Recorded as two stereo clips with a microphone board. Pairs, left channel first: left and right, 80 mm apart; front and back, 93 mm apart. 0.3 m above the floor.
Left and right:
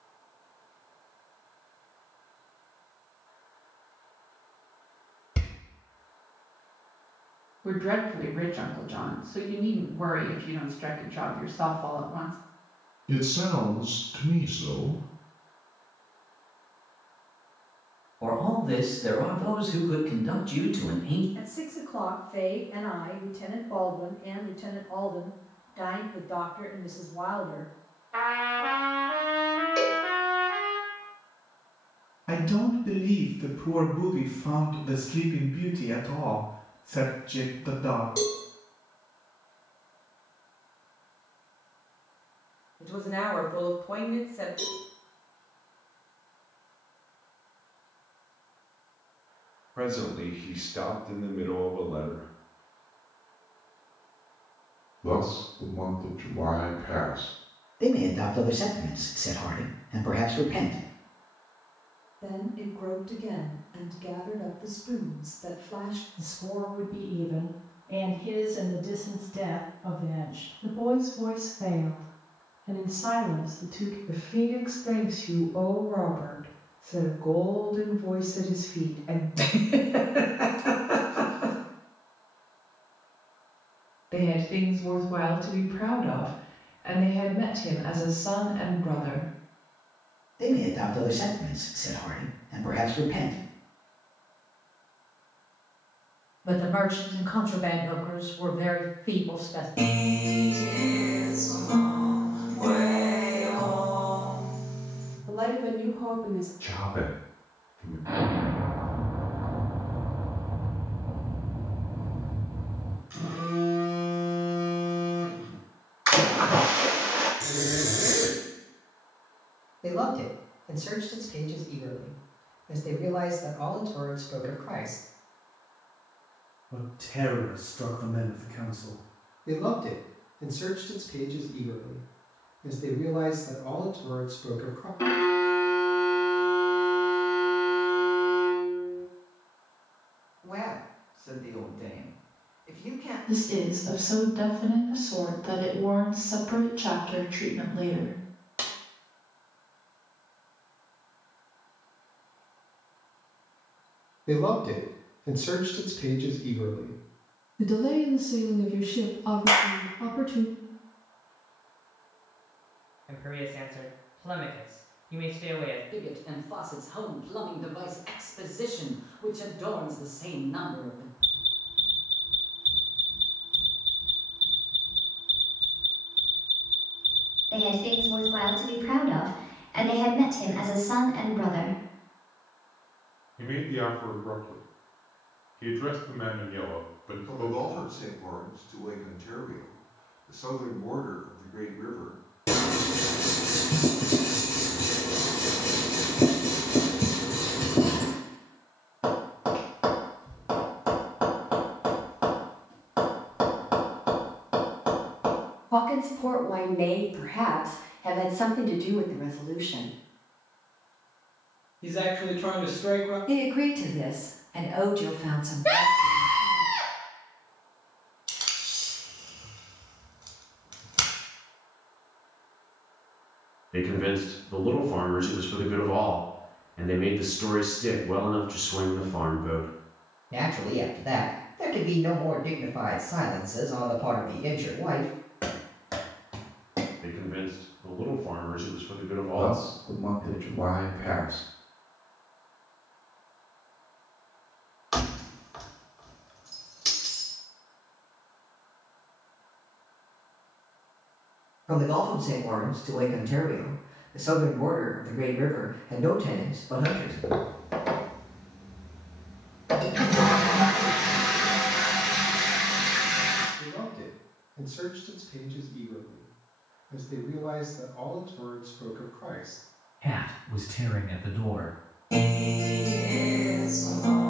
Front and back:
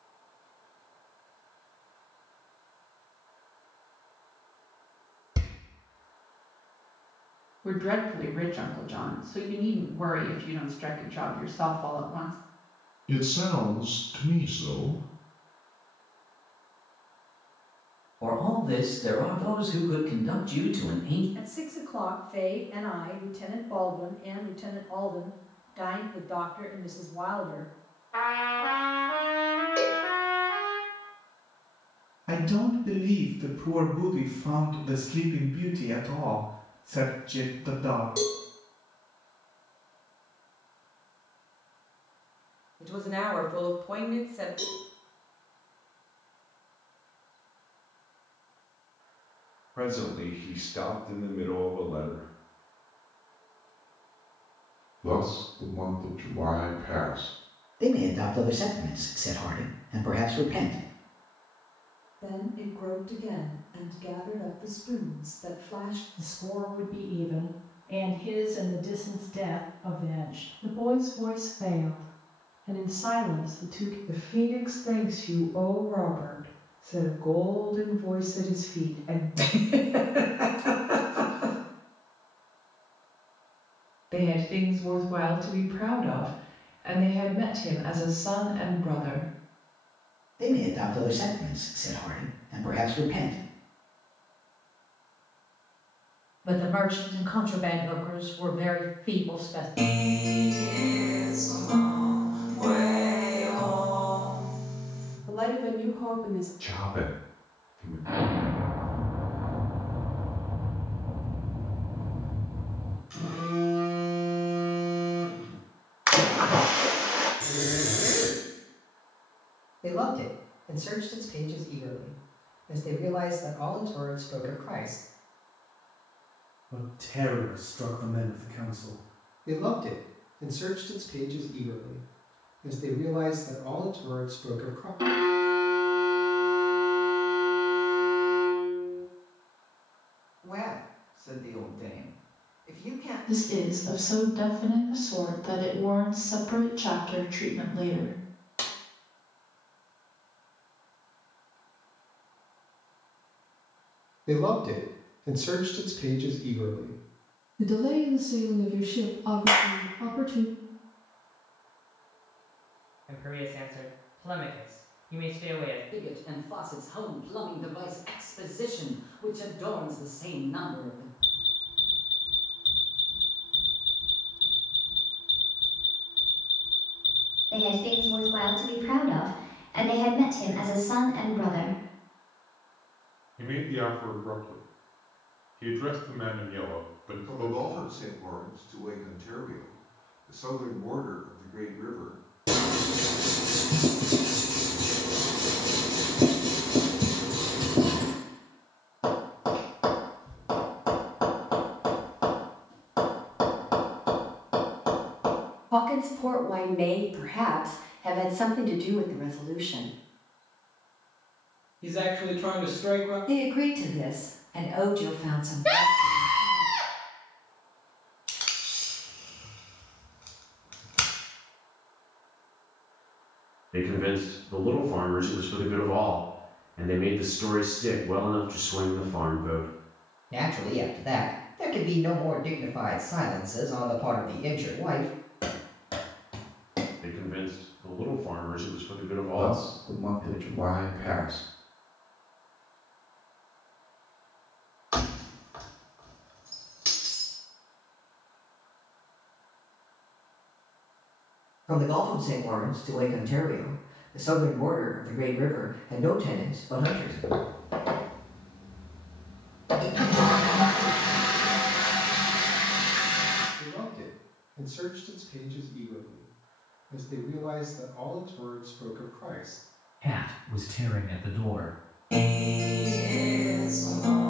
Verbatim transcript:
We're dreadfully rich, Uncle John, so you needn't worry if you don't strike a job yourself all at once. It sounds to me so. For all this, there are those who could conduct you to an ancient... At six o'clock, Fay and I, Lieutenant Baldwin and Lieutenant Alden, dined with Doctor and Missus Wilder. I don't believe the poor booby found the Sleeping Beauty at all, said Jip the dog. It was an hour full of poignant sentiment. Presently he stopped in the middle of a letter. Thus the month of July passed. They may adopt other sentiments, said Harding, and perhaps repent. Then it groped again and gathered up the spoons that flashed. The score would be even, and his and the distance death avenged. The boy's voice failed, and in silence the two... The Phoenix thanks you, O Robert, said a golden voice at his feet, and they had things worthwhile to be proud of, and they had met him as a son and brother. They may adopt other sentiments, said Harding, and perhaps repent. But the merchant and contraband hookers were very feeble specimens. It's a long way home. The light of a new hope in this... Chopping. They loved it and searched its pages eagerly, as they realized that all its words spoke of Christ. But terror struck the men of the council. They loved it and searched its pages eagerly, as they realized that all its words spoke of Christ. Well, said the old dame, if you can't... This is of so definite a sort that it warrants separate chapter treatment later. They loved it and searched its pages eagerly. The delay in the sailing of your ship offered opportunity. Imperius answered, Telemachus, you may stay away as Bigot and Fawcett's home plumbing device exposition, which adorns the same number of the... They had things worthwhile to be proud of, and they had met him as a son and brother. He made the offer abruptly. He addressed the man in yellow, but he From the Gulf of Saint Lawrence to Lake Ontario, the southern border of the Great River, Hawkins port wine may, perhaps, have had something to do with the resolution. He's actually trying to strike right... They agreed to this, and Ojo found some... They convinced the little farmers it was for the good of all, and they made the story stick well enough to swing the farm vote. Naturally, after that, there could be no more dignified silences on the part of the injured wife. They convinced the little farmers it was for the good of all. Thus, the month of July passed. From the Gulf of Saint Lawrence to Lake Ontario, the southern border of the Great River had no tenants but hunters. They loved it and searched its pages eagerly, as they realized that all its words spoke of Christ. Cat was tearing at the door.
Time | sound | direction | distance
5.4 | a door slam | 160° left | 0.9 m
7.6 | a woman speaking | 75° right | 1.3 m
13.1 | a man speaking | 55° right | 1.7 m
18.2 | a man speaking | 10° left | 2.0 m
21.4 | a woman speaking | 90° left | 1.5 m
28.1 | a trumpet | 30° right | 0.9 m
29.8 | a cowbell | 5° left | 1.2 m
32.3 | a man speaking | 150° left | 2.0 m
38.2 | a cowbell | 130° left | 1.2 m
42.8 | a woman speaking | 95° left | 1.1 m
44.6 | a cowbell | 20° left | 1.5 m
49.8 | a man speaking | 25° right | 0.9 m
55.0 | a man speaking | 100° left | 1.4 m
57.8 | a man speaking | 135° left | 1.0 m
62.2 | a woman speaking | 10° right | 0.9 m
66.2 | a woman speaking | 70° right | 1.2 m
70.6 | a woman speaking | 115° right | 1.1 m
74.1 | a woman speaking | 20° left | 1.6 m
79.4 | a giggle | 150° left | 1.2 m
84.1 | a woman speaking | 100° left | 1.0 m
90.4 | a man speaking | 120° left | 1.8 m
96.5 | a man speaking | 65° left | 1.1 m
99.8 | a guitar | 95° left | 0.9 m
105.3 | a woman speaking | 50° right | 1.4 m
106.6 | a man speaking | 90° left | 1.7 m
108.0 | an explosion | 130° right | 0.6 m
113.1 | a phone buzzing | 100° right | 1.2 m
116.1 | a splash | 125° right | 1.0 m
117.4 | a zipper | 70° right | 0.7 m
119.8 | a man speaking | 15° left | 1.5 m
126.7 | a man speaking | 145° left | 1.3 m
129.5 | a man speaking | 135° left | 2 m
135.0 | a violin | 135° left | 0.6 m
140.4 | a man speaking | 20° left | 1.7 m
143.3 | a woman speaking | 25° right | 1.4 m
148.6 | a snare drum | 45° right | 0.5 m
154.3 | a man speaking | 120° left | 0.9 m
157.6 | a woman speaking | 150° left | 2.0 m
159.5 | a clap | 70° left | 1.5 m
163.1 | a man speaking | 150° right | 1.0 m
165.9 | a man speaking | 20° right | 1.0 m
171.2 | an alarm | 25° right | 1.4 m
177.5 | a woman speaking | straight ahead | 2.0 m
183.4 | a man speaking | 120° left | 1.1 m
187.3 | a man speaking | 125° left | 2 m
192.5 | scissors | 145° left | 1.0 m
199.0 | tapping | 20° right | 1.5 m
205.7 | a woman speaking | 95° left | 1.5 m
211.8 | a man speaking | 120° left | 1.3 m
213.3 | a woman speaking | 20° right | 1.9 m
215.7 | a scream | 70° left | 1.1 m
218.3 | tape being pulled | 70° right | 0.7 m
223.7 | a man speaking | straight behind | 1.4 m
230.3 | a man speaking | 90° right | 1.0 m
235.4 | running footsteps | 20° left | 1.3 m
237.0 | a man speaking | 80° right | 0.9 m
239.4 | a man speaking | 95° left | 1.3 m
244.9 | keys jangling | 175° right | 0.6 m
251.7 | a man speaking | 20° right | 1.8 m
256.9 | a toilet flushing | 5° left | 0.9 m
263.6 | a man speaking | 140° left | 1.7 m
270.0 | a man speaking | 50° left | 1.7 m
272.1 | a guitar | 70° left | 1.6 m